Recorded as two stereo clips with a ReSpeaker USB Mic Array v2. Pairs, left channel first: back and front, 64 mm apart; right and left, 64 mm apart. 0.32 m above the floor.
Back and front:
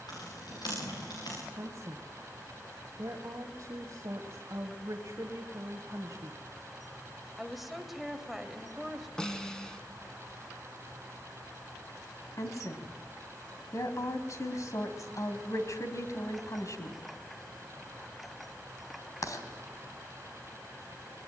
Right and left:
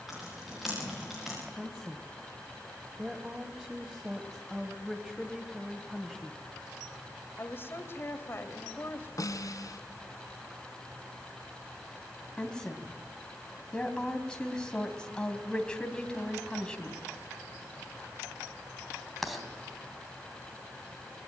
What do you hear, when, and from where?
0.1 s typing on a keyboard: 175° left, 10 m
1.6 s a woman speaking: 10° left, 1.5 m
7.4 s a woman speaking: 90° right, 1.6 m
9.2 s a snare drum: 100° right, 1.8 m
12.4 s a woman speaking: 165° right, 2.5 m
19.2 s writing: straight behind, 3 m